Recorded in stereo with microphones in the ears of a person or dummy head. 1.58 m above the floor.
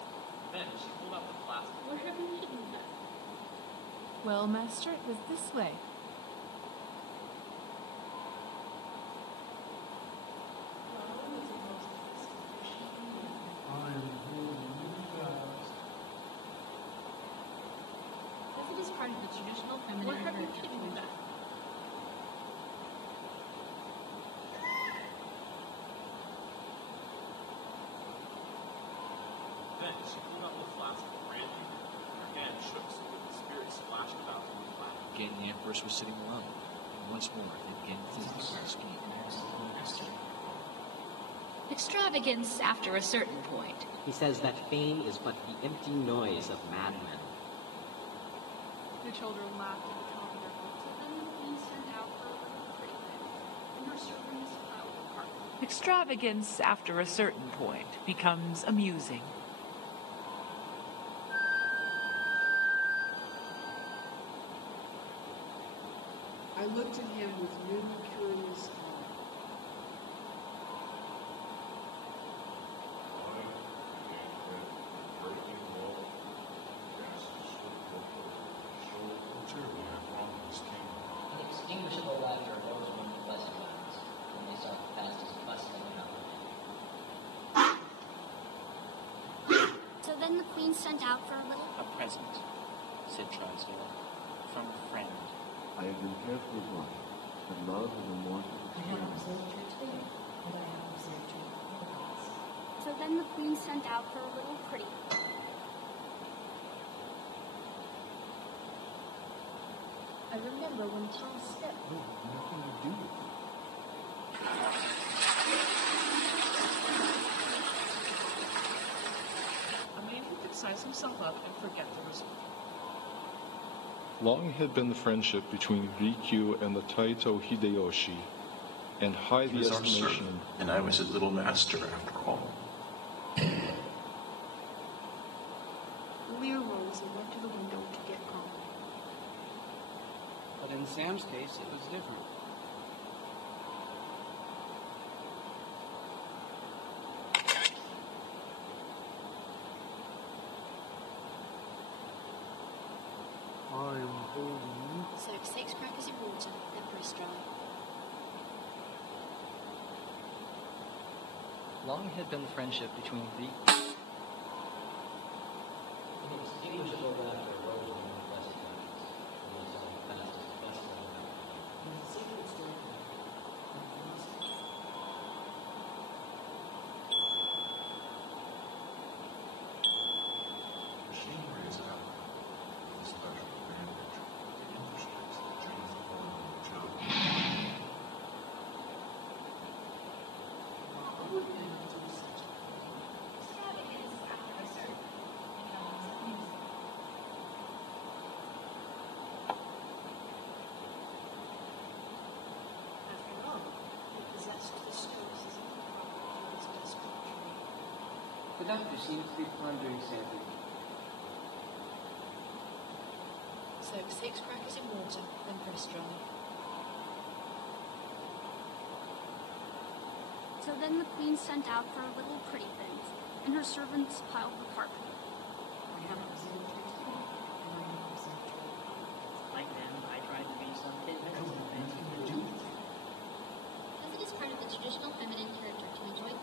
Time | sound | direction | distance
0.5 | a man speaking | 5° right (ahead or behind) | 6.5 m
1.8 | a woman speaking | 35° right (ahead or behind) | 4.5 m
4.2 | a woman speaking | 60° right (ahead or behind) | 0.9 m
10.9 | a woman speaking | 15° left (ahead or behind) | 5.5 m
13.7 | a man speaking | 40° left (ahead or behind) | 5 m
18.5 | a woman speaking | 50° right (ahead or behind) | 1.7 m
20.0 | a woman speaking | 55° right (ahead or behind) | 2.5 m
24.5 | a baby crying | 15° left (ahead or behind) | 6.5 m
29.8 | a man speaking | 75° right (ahead or behind) | 3.5 m
35.1 | a man speaking | 80° right | 1.1 m
38.1 | a man speaking | 30° right (ahead or behind) | 9 m
41.7 | a woman speaking | 60° right (ahead or behind) | 1.6 m
44.1 | a man speaking | 55° left (ahead or behind) | 1.2 m
49.0 | a woman speaking | 5° left (ahead or behind) | 1.5 m
50.8 | a woman speaking | centre (ahead or behind) | 5 m
55.6 | a woman speaking | 40° left (ahead or behind) | 0.5 m
61.3 | a flute | 5° left (ahead or behind) | 7.5 m
66.6 | a woman speaking | 55° left (ahead or behind) | 3.5 m
73.1 | a man speaking | 90° right | 7 m
79.3 | a man speaking | 80° right | 8 m
81.3 | a man speaking | 25° right (ahead or behind) | 9 m
87.6 | a whoosh | 75° right (ahead or behind) | 0.8 m
90.0 | a woman speaking | 65° right (ahead or behind) | 0.9 m
91.8 | a man speaking | 35° right (ahead or behind) | 1.3 m
95.8 | a man speaking | 10° left (ahead or behind) | 2 m
98.8 | a woman speaking | 35° right (ahead or behind) | 7.5 m
102.8 | a woman speaking | 5° right (ahead or behind) | 0.9 m
105.1 | a piano | 85° right | 1.2 m
110.3 | a woman speaking | 25° right (ahead or behind) | 1.5 m
111.8 | a man speaking | 45° right (ahead or behind) | 1.1 m
114.3 | a toilet flushing | 45° right (ahead or behind) | 0.6 m
120.0 | a woman speaking | 85° right | 2 m
124.2 | a man speaking | 40° left (ahead or behind) | 0.6 m
129.5 | a man speaking | 10° right (ahead or behind) | 3.5 m
133.4 | a gunshot | 45° right (ahead or behind) | 4.5 m
136.3 | a woman speaking | 45° left (ahead or behind) | 1.3 m
140.6 | a man speaking | 35° right (ahead or behind) | 0.8 m
147.3 | a camera shutter | 50° left (ahead or behind) | 0.9 m
153.7 | a man speaking | 10° left (ahead or behind) | 0.6 m
155.2 | a woman speaking | 40° right (ahead or behind) | 1.5 m
161.8 | a man speaking | centre (ahead or behind) | 0.6 m
163.7 | a snare drum | 50° right (ahead or behind) | 0.8 m
166.2 | a man speaking | 35° left (ahead or behind) | 5.5 m
171.8 | a man speaking | 45° left (ahead or behind) | 5 m
174.4 | a chime | 5° right (ahead or behind) | 2.5 m
181.1 | a man speaking | 80° right | 7.5 m
187.0 | a door slam | 5° left (ahead or behind) | 8.5 m
190.8 | a woman speaking | 75° right (ahead or behind) | 4.5 m
193.3 | a woman speaking | 35° left (ahead or behind) | 8 m
199.5 | a thud | centre (ahead or behind) | 1.3 m
203.1 | a woman speaking | 55° right (ahead or behind) | 4 m
208.6 | a man speaking | 65° right (ahead or behind) | 3 m
213.8 | a woman speaking | 35° right (ahead or behind) | 1.6 m
220.6 | a woman speaking | 65° left (ahead or behind) | 0.7 m
225.9 | a woman speaking | 45° left (ahead or behind) | 6 m
229.5 | a man speaking | 40° left (ahead or behind) | 2 m
231.3 | a man speaking | 40° left (ahead or behind) | 6 m
233.9 | a woman speaking | 40° right (ahead or behind) | 6 m